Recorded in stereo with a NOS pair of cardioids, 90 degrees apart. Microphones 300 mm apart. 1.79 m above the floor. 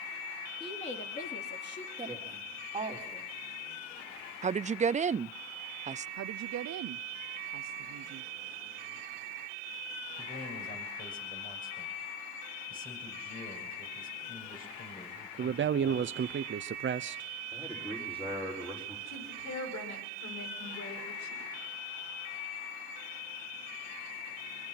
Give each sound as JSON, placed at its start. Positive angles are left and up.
{"t": 0.6, "sound": "a woman speaking", "azimuth_deg": 15, "distance_m": 3.5}
{"t": 2.0, "sound": "a woman speaking", "azimuth_deg": -15, "distance_m": 3.5}
{"t": 4.4, "sound": "a woman speaking", "azimuth_deg": -25, "distance_m": 0.5}
{"t": 6.2, "sound": "a woman speaking", "azimuth_deg": -60, "distance_m": 0.8}
{"t": 10.2, "sound": "a man speaking", "azimuth_deg": 25, "distance_m": 8.0}
{"t": 15.4, "sound": "a man speaking", "azimuth_deg": -40, "distance_m": 0.9}
{"t": 17.5, "sound": "a man speaking", "azimuth_deg": 5, "distance_m": 5.5}
{"t": 19.1, "sound": "a woman speaking", "azimuth_deg": 70, "distance_m": 7.5}